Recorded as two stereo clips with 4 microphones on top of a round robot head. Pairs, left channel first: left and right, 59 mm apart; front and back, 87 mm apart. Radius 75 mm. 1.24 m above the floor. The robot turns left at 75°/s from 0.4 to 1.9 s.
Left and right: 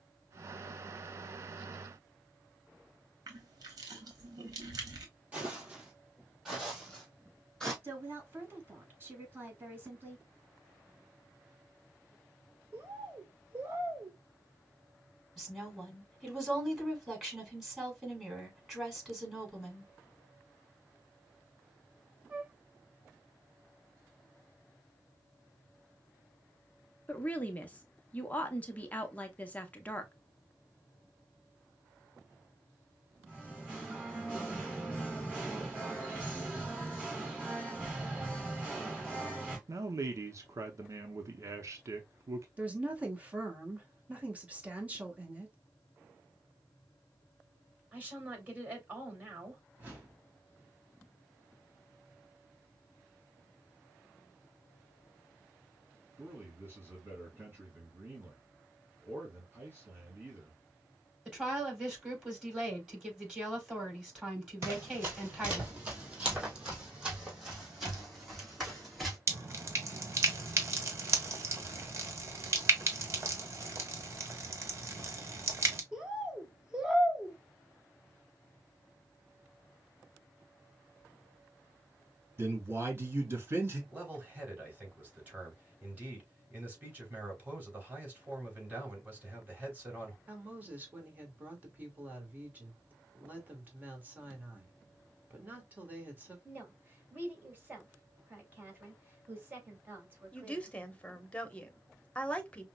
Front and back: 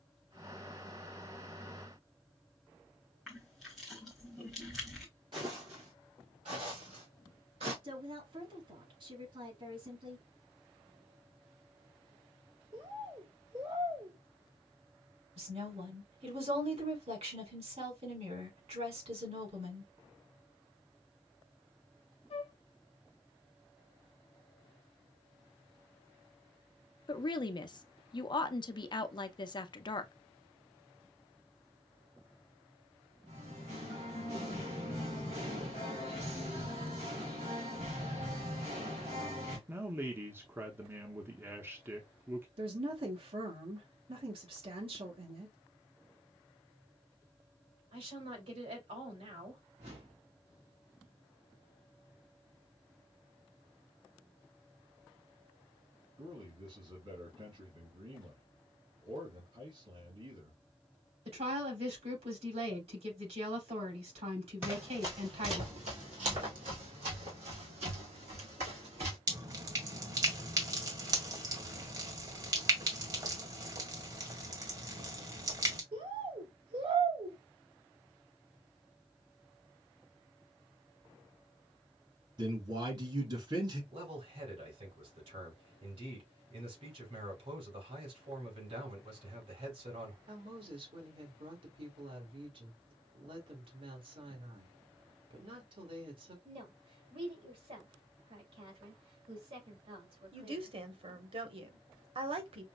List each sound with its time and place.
3.3 s crushing: 95° right, 1.0 m
5.3 s footsteps: 145° right, 1.5 m; by 7.7 s 175° left, 2.5 m
7.8 s a woman speaking: 145° right, 2.5 m
12.7 s a bird: 135° right, 1.3 m
15.4 s a woman speaking: 170° right, 3.5 m
22.3 s a flute: 15° right, 0.8 m
27.1 s a woman speaking: 30° left, 0.7 m
33.3 s singing: 160° right, 2 m
39.7 s a man speaking: 115° right, 0.7 m
42.6 s a woman speaking: 155° right, 1.3 m
47.9 s a woman speaking: 155° right, 3 m
49.8 s a whoosh: 150° right, 1.8 m
56.2 s a man speaking: 140° right, 2.5 m
61.2 s a woman speaking: 165° right, 3.5 m
64.6 s running footsteps: 110° right, 1.4 m; by 69.2 s 175° right, 3.5 m
69.3 s dripping: 130° right, 1.4 m
75.9 s a bird: 170° right, 1.2 m
82.4 s a man speaking: 140° right, 2 m
83.9 s a man speaking: 155° right, 2.5 m
90.3 s a woman speaking: 150° right, 1.5 m
96.5 s a woman speaking: 145° right, 2 m
100.3 s a woman speaking: 160° left, 1.1 m